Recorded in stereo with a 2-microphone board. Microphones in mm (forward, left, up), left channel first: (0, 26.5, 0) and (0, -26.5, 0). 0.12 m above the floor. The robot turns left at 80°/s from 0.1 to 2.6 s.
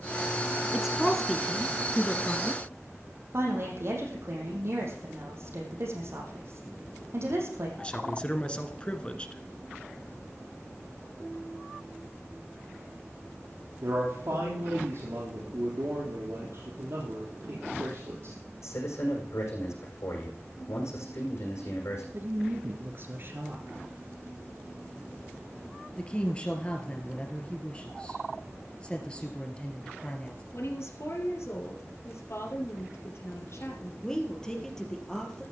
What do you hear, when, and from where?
0.7 s a woman speaking: 10° right (ahead or behind), 1.2 m; by 2.6 s 25° left (ahead or behind), 1.2 m
3.3 s a woman speaking: 60° right (ahead or behind), 4.5 m
7.8 s a man speaking: 25° left (ahead or behind), 1.4 m
13.8 s a man speaking: 60° right (ahead or behind), 3 m
18.6 s a man speaking: 70° left (ahead or behind), 6.5 m
22.1 s a woman speaking: 45° right (ahead or behind), 1.8 m
26.0 s a woman speaking: 25° left (ahead or behind), 2 m
30.5 s a woman speaking: 60° left (ahead or behind), 3 m
34.0 s a woman speaking: 10° left (ahead or behind), 3 m